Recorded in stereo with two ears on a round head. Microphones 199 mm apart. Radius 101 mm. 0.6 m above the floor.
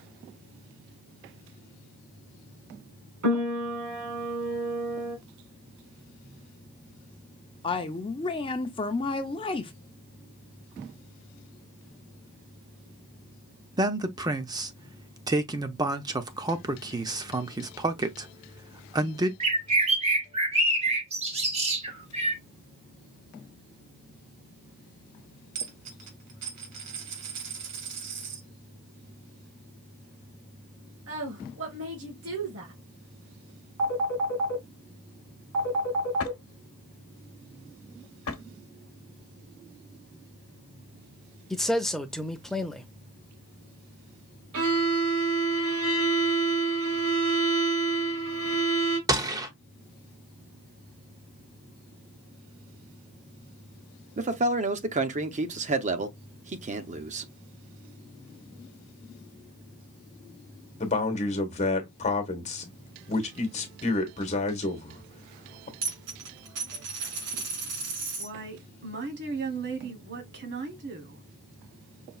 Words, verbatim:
I ran for my life. Then the prince, taking a bunch of copper keys from his pocket, undid Oh, what made you do that? It says so to me plainly. If a feller knows the country and keeps his head level, he can't lose. The boundaries of that province, which each spirit presides over. Why, my dear young lady, what can I do?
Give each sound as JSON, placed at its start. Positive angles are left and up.
{"t": 3.2, "sound": "a piano", "side_deg": -70, "distance_m": 2.0}
{"t": 7.6, "sound": "a woman speaking", "side_deg": 25, "distance_m": 0.6}
{"t": 13.8, "sound": "a man speaking", "side_deg": -20, "distance_m": 0.6}
{"t": 19.4, "sound": "a bird", "side_deg": -30, "distance_m": 1.3}
{"t": 25.6, "sound": "a dropped coin", "side_deg": -85, "distance_m": 2.5}
{"t": 31.1, "sound": "a woman speaking", "side_deg": -70, "distance_m": 2.5}
{"t": 33.8, "sound": "a phone ringing", "side_deg": -80, "distance_m": 2.5}
{"t": 36.2, "sound": "a drawer", "side_deg": 75, "distance_m": 0.9}
{"t": 41.5, "sound": "a man speaking", "side_deg": 0, "distance_m": 0.6}
{"t": 44.5, "sound": "a violin", "side_deg": -70, "distance_m": 3.0}
{"t": 49.1, "sound": "a gunshot", "side_deg": -20, "distance_m": 1.2}
{"t": 54.2, "sound": "a man speaking", "side_deg": -35, "distance_m": 0.7}
{"t": 60.8, "sound": "a man speaking", "side_deg": 30, "distance_m": 1.3}
{"t": 65.8, "sound": "a dropped coin", "side_deg": -85, "distance_m": 3.0}
{"t": 68.2, "sound": "a woman speaking", "side_deg": -50, "distance_m": 1.4}